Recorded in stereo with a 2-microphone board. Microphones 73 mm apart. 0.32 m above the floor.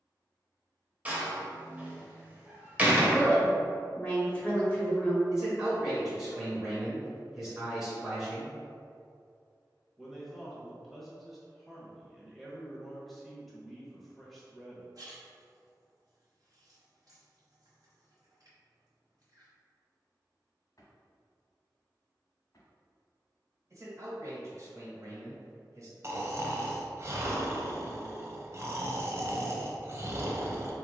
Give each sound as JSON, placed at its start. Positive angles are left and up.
{"t": 1.1, "sound": "a door slam", "side_deg": -20, "distance_m": 0.8}
{"t": 3.0, "sound": "a woman speaking", "side_deg": 20, "distance_m": 1.1}
{"t": 5.3, "sound": "a man speaking", "side_deg": -10, "distance_m": 1.4}
{"t": 10.0, "sound": "a man speaking", "side_deg": 0, "distance_m": 1.2}
{"t": 14.9, "sound": "a splash", "side_deg": -55, "distance_m": 1.3}
{"t": 20.8, "sound": "a drawer", "side_deg": 50, "distance_m": 1.0}
{"t": 23.7, "sound": "a man speaking", "side_deg": -45, "distance_m": 1.5}
{"t": 26.0, "sound": "snoring", "side_deg": -40, "distance_m": 0.6}